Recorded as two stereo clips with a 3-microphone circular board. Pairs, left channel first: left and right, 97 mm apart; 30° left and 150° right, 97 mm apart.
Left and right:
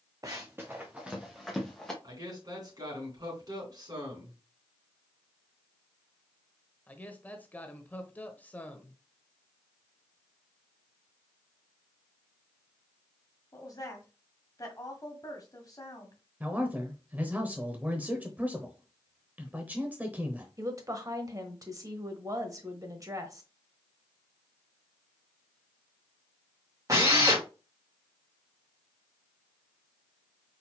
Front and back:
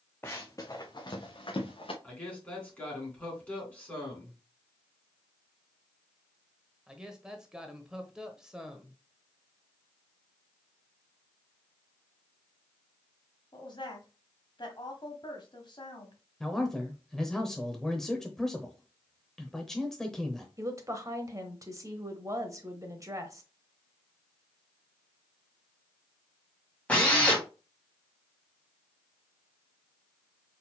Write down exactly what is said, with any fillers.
I guess that's got him puffed up some. I guess that's got him puffed up some. What was that? That awful burst of sound. Now Arthur and his household were in search of Percival, and by chance they came then. He looked behind him to see who it was who had been addressed.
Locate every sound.
0.2 s running footsteps: 35° right, 1.1 m; by 1.9 s 5° left, 1.8 m
2.0 s a man speaking: 45° right, 3 m
6.9 s a man speaking: 135° left, 1.0 m
13.5 s a woman speaking: 50° left, 1.5 m
16.4 s a man speaking: 45° right, 0.9 m
20.6 s a woman speaking: 115° right, 1.1 m
26.9 s a drill: 45° right, 2.5 m